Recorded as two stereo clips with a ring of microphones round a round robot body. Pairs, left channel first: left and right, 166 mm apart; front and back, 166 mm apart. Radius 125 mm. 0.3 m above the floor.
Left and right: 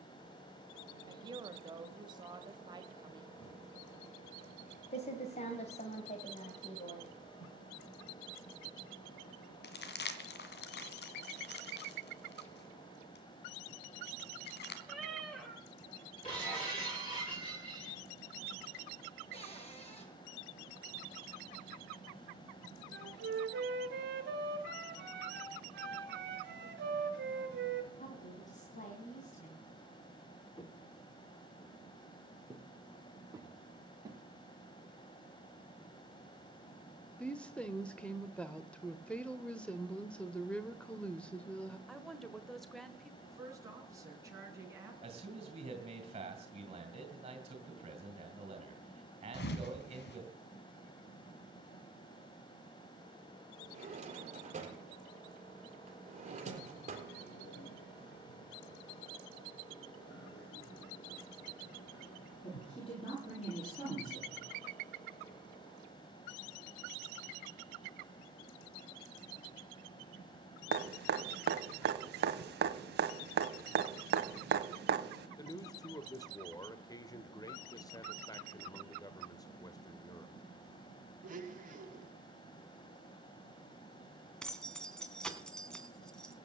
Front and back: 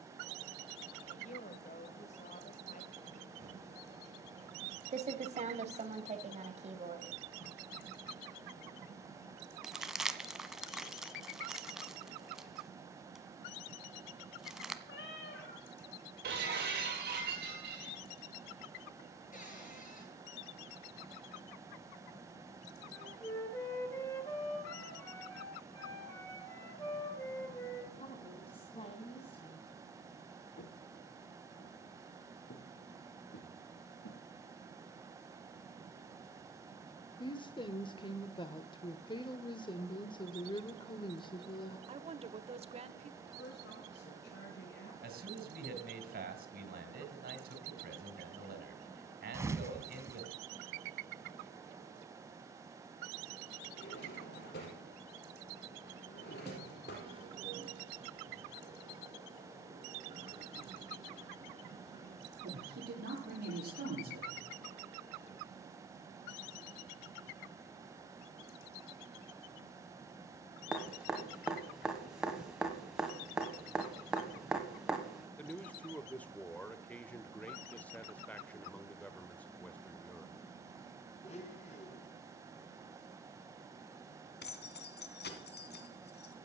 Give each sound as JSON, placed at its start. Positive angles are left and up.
{"t": 1.1, "sound": "a woman speaking", "azimuth_deg": -30, "distance_m": 1.4}
{"t": 3.4, "sound": "typing on a keyboard", "azimuth_deg": 140, "distance_m": 1.8}
{"t": 7.4, "sound": "a whoosh", "azimuth_deg": 45, "distance_m": 5.0}
{"t": 9.6, "sound": "crumpling", "azimuth_deg": 95, "distance_m": 1.9}
{"t": 14.9, "sound": "a cat meowing", "azimuth_deg": 5, "distance_m": 6.0}
{"t": 16.2, "sound": "breaking glass", "azimuth_deg": 160, "distance_m": 9.5}
{"t": 19.3, "sound": "a cupboard door", "azimuth_deg": 40, "distance_m": 7.0}
{"t": 22.9, "sound": "a flute", "azimuth_deg": -75, "distance_m": 2.5}
{"t": 28.0, "sound": "a woman speaking", "azimuth_deg": 55, "distance_m": 3.0}
{"t": 30.6, "sound": "footsteps", "azimuth_deg": 25, "distance_m": 1.8}
{"t": 37.2, "sound": "a woman speaking", "azimuth_deg": 15, "distance_m": 1.0}
{"t": 41.9, "sound": "a woman speaking", "azimuth_deg": 175, "distance_m": 1.2}
{"t": 43.2, "sound": "a woman speaking", "azimuth_deg": -20, "distance_m": 4.5}
{"t": 45.0, "sound": "a man speaking", "azimuth_deg": -150, "distance_m": 2.5}
{"t": 49.3, "sound": "a thud", "azimuth_deg": 105, "distance_m": 1.6}
{"t": 53.7, "sound": "a drawer", "azimuth_deg": -45, "distance_m": 4.0}
{"t": 56.3, "sound": "a toilet flushing", "azimuth_deg": 120, "distance_m": 3.5}
{"t": 62.4, "sound": "a woman speaking", "azimuth_deg": 155, "distance_m": 9.0}
{"t": 70.7, "sound": "dripping", "azimuth_deg": -95, "distance_m": 1.2}
{"t": 75.4, "sound": "a man speaking", "azimuth_deg": 70, "distance_m": 0.9}
{"t": 81.2, "sound": "a blender", "azimuth_deg": -55, "distance_m": 2.0}
{"t": 84.4, "sound": "keys jangling", "azimuth_deg": 5, "distance_m": 2.5}